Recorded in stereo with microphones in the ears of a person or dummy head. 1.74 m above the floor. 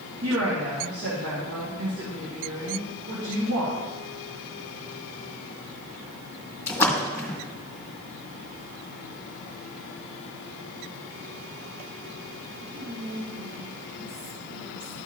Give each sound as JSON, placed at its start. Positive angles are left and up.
{"t": 0.2, "sound": "a woman speaking", "side_deg": -80, "distance_m": 2.5}
{"t": 6.7, "sound": "a splash", "side_deg": 20, "distance_m": 2.0}
{"t": 12.7, "sound": "whispering", "side_deg": -65, "distance_m": 3.0}